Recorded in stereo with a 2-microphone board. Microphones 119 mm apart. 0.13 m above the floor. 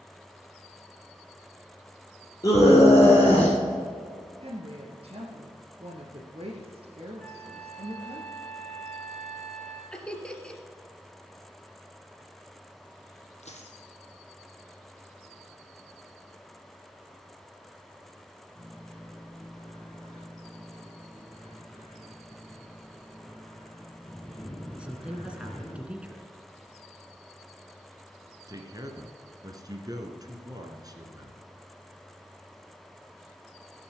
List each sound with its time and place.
2.4 s a scream: 30° left (ahead or behind), 3.5 m; by 3.6 s 5° left (ahead or behind), 3 m
4.4 s a woman speaking: 55° right (ahead or behind), 2.5 m
7.2 s a flute: 10° left (ahead or behind), 5.5 m
9.9 s laughter: 5° left (ahead or behind), 2.5 m
13.4 s a dropped coin: 75° left (ahead or behind), 2.5 m
18.6 s a microwave: 5° left (ahead or behind), 3 m
24.8 s a woman speaking: 10° right (ahead or behind), 1.6 m
28.5 s a man speaking: 35° right (ahead or behind), 1.7 m